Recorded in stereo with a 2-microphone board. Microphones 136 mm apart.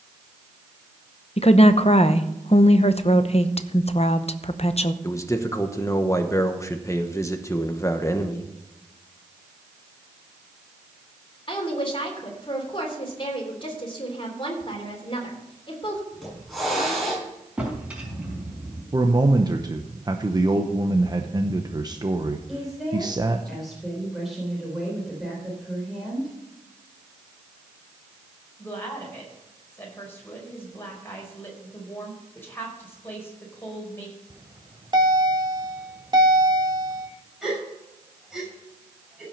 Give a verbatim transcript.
She could not cry, only her throat ached and throbbed perpetually. It was difficult to know why Beryl should pay a visit to an avowed enemy. I only wish I could, for of course Miss Fairy would just as soon have one platter as another. If both... For a moment or two, after the old woman had ended her story, Is there? he sat... asked Betty, brushing it away with the back of her hand. Glad of it, said Hurstwood, his black eyes lit with the warmth which half displaced the cold make.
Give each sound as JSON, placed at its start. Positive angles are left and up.
{"t": 1.4, "sound": "a woman speaking", "side_deg": 50, "distance_m": 0.8}
{"t": 5.0, "sound": "a man speaking", "side_deg": 20, "distance_m": 1.1}
{"t": 11.5, "sound": "a woman speaking", "side_deg": 40, "distance_m": 3.5}
{"t": 16.1, "sound": "a hiss", "side_deg": 0, "distance_m": 6.0}
{"t": 17.6, "sound": "a drawer", "side_deg": -10, "distance_m": 4.5}
{"t": 18.9, "sound": "a man speaking", "side_deg": -30, "distance_m": 0.8}
{"t": 22.5, "sound": "a woman speaking", "side_deg": 0, "distance_m": 3.5}
{"t": 28.6, "sound": "a woman speaking", "side_deg": 15, "distance_m": 5.0}
{"t": 34.3, "sound": "a bell", "side_deg": -30, "distance_m": 1.5}
{"t": 37.4, "sound": "a gasp", "side_deg": -5, "distance_m": 5.5}